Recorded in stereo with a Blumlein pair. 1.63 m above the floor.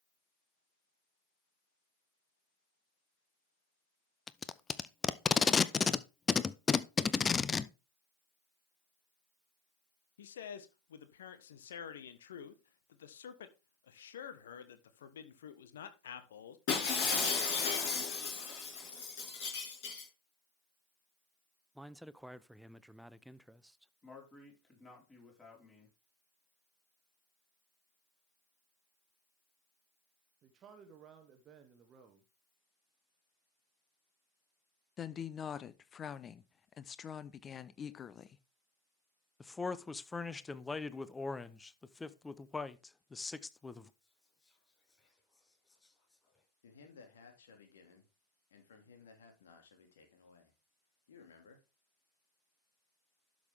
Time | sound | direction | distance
4.3 | tape being pulled | 15° left | 0.6 m
10.2 | a man speaking | 60° left | 1.3 m
16.7 | breaking glass | 45° left | 5.5 m
21.8 | a man speaking | 5° right | 0.5 m
24.0 | a man speaking | 15° left | 4.5 m
30.4 | a man speaking | 30° right | 1.1 m
35.0 | a woman speaking | 25° left | 0.8 m
39.4 | a man speaking | 10° left | 0.8 m
44.0 | whispering | 5° left | 6 m
46.6 | a man speaking | 65° left | 2.5 m